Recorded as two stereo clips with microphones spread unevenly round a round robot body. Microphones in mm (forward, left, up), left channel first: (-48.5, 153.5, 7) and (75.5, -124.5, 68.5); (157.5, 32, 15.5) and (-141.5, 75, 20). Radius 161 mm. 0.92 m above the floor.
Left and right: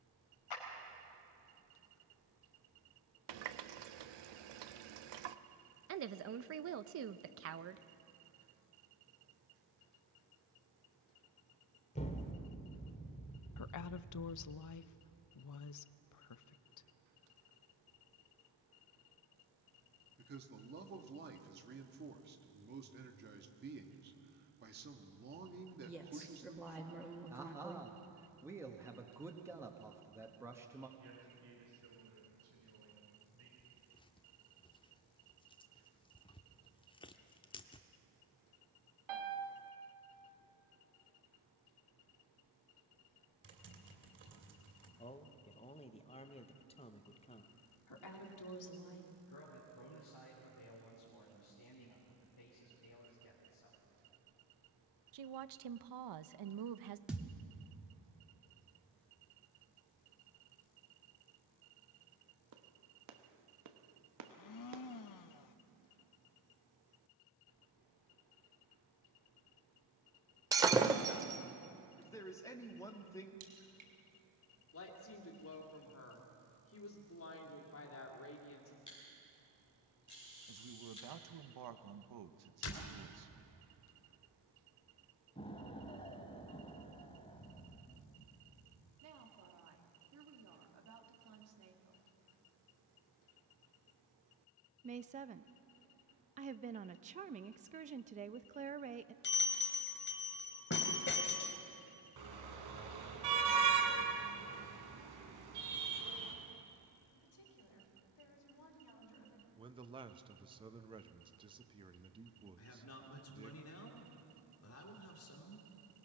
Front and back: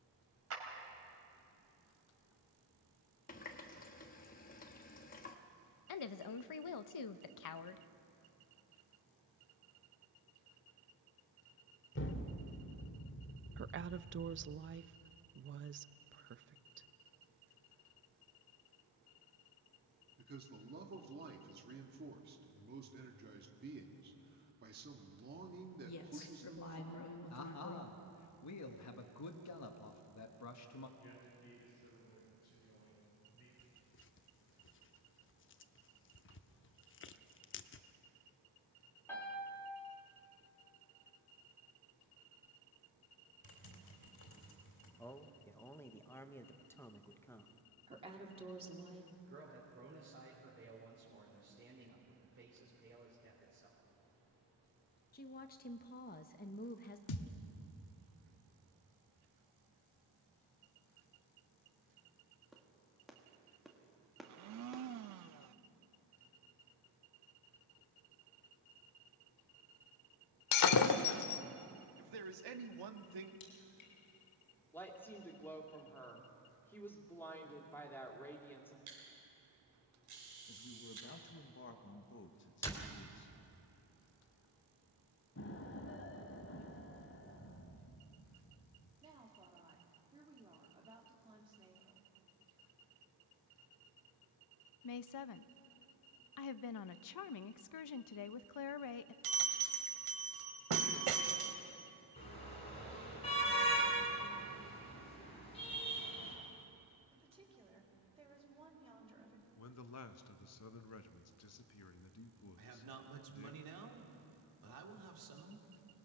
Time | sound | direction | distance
0.5 | a clap | 130° left | 4.5 m
3.3 | a running tap | 75° right | 0.8 m
5.9 | a woman speaking | 15° right | 0.6 m
11.9 | an explosion | 45° left | 1.3 m
13.6 | a woman speaking | 120° left | 0.5 m
20.2 | a man speaking | 125° right | 1.5 m
25.8 | a woman speaking | 20° left | 1.5 m
27.3 | a man speaking | 20° left | 1.2 m
31.0 | a man speaking | 75° right | 9.5 m
33.6 | tearing paper | 35° left | 0.6 m
39.1 | a piano | 90° right | 2.5 m
43.4 | typing on a keyboard | 10° right | 2.5 m
45.0 | a man speaking | 70° left | 1.1 m
47.9 | a woman speaking | 100° left | 3 m
49.3 | a man speaking | 120° left | 3.5 m
55.1 | a woman speaking | 65° right | 0.7 m
57.1 | a thud | 20° left | 1.1 m
62.5 | a clap | 100° right | 1.4 m
64.2 | a blender | 150° left | 0.5 m
70.5 | breaking glass | 5° left | 0.9 m
72.0 | a man speaking | 165° right | 1.3 m
73.4 | a crack | 40° right | 3 m
74.7 | a woman speaking | 75° left | 2.5 m
78.9 | a camera shutter | 170° right | 7 m
80.5 | a man speaking | 55° right | 0.9 m
82.6 | a door slam | 75° left | 2.5 m
85.3 | an explosion | 40° left | 1.8 m
89.0 | a woman speaking | 110° right | 2.5 m
94.8 | a woman speaking | 5° left | 0.5 m
99.2 | a bell | 175° left | 1.6 m
102.2 | a car horn | 80° right | 3.5 m
107.1 | a woman speaking | 100° left | 4 m
109.6 | a man speaking | 15° left | 1.0 m
112.6 | a man speaking | 155° left | 2.5 m